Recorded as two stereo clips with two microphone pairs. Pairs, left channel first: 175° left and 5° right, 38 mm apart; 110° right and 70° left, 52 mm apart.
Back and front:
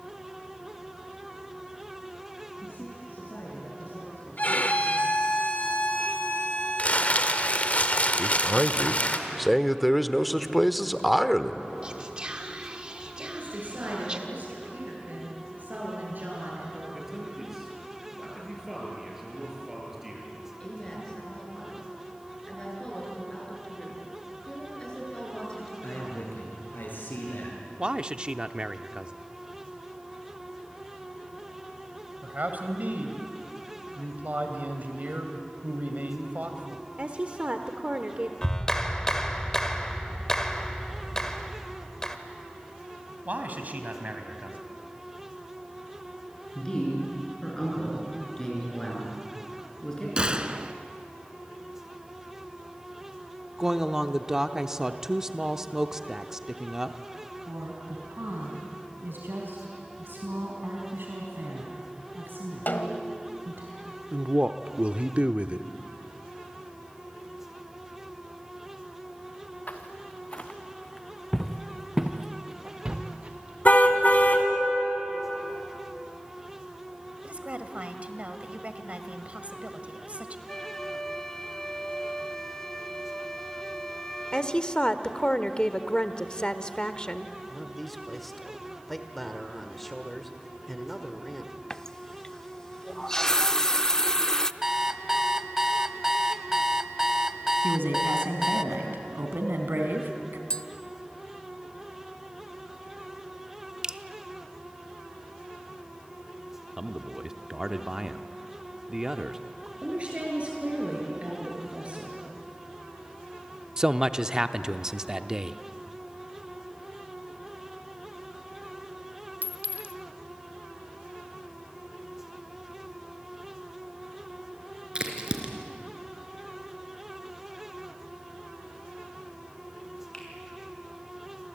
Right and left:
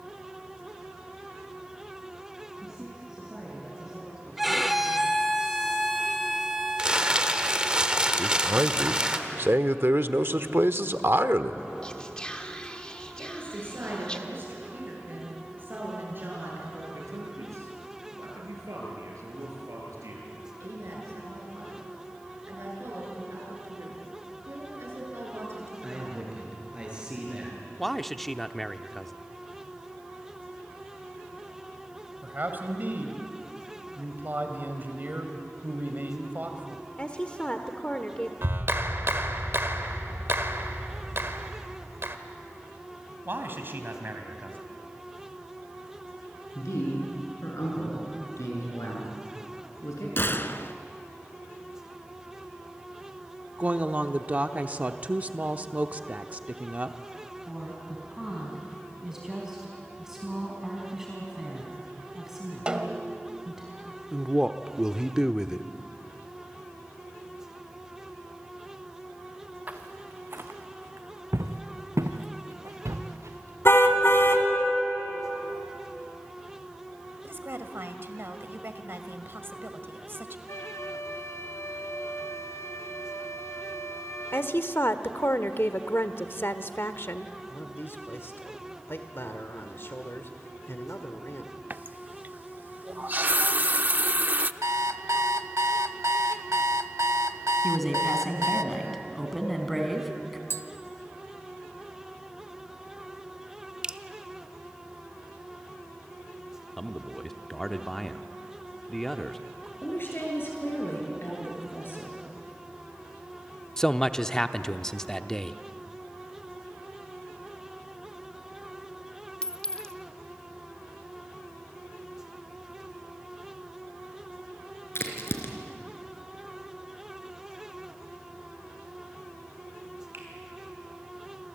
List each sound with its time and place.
2.6 s a man speaking: 150° left, 6 m; by 5.3 s 160° left, 9.5 m
4.4 s a violin: 160° left, 1.8 m
6.8 s crumpling: 140° left, 1.6 m
8.2 s a man speaking: 80° left, 1.1 m
11.8 s whispering: 50° right, 1.2 m
13.2 s a woman speaking: 25° left, 9 m
16.9 s a man speaking: 70° left, 8 m
20.6 s a woman speaking: 105° left, 9.5 m
25.8 s a man speaking: 145° left, 8 m
27.8 s a man speaking: 25° right, 0.7 m
32.2 s a man speaking: 25° left, 3 m
37.0 s a woman speaking: 50° right, 1.3 m
38.4 s a clap: 100° left, 1.7 m
43.2 s a man speaking: 30° left, 3.5 m
46.5 s a man speaking: 115° right, 8.5 m
50.2 s a gunshot: 70° right, 0.9 m
53.6 s a woman speaking: 55° left, 0.8 m
57.5 s a woman speaking: 10° right, 4 m
62.7 s a snare drum: 140° left, 1.6 m
64.1 s a man speaking: 5° left, 0.8 m
69.7 s footsteps: 130° left, 2.5 m; by 73.5 s 45° left, 3 m
73.7 s a car horn: 145° right, 2.5 m
77.2 s a woman speaking: 40° left, 1.9 m
80.5 s a flute: 110° right, 1.0 m
84.3 s a woman speaking: 130° right, 1.2 m
87.5 s a man speaking: 105° right, 1.5 m
91.7 s a running tap: 105° left, 0.5 m
94.6 s an alarm clock: 70° left, 0.9 m
97.6 s a man speaking: 20° right, 3.5 m
100.5 s tapping: 130° right, 1.3 m
103.8 s dripping: 25° left, 0.7 m
106.8 s a man speaking: 40° right, 0.8 m
109.8 s a woman speaking: 65° right, 8 m
113.8 s a man speaking: 50° right, 0.7 m
119.4 s a clink: 40° right, 0.9 m
125.0 s a crack: 70° right, 3.5 m
130.1 s a finger snap: 110° left, 6 m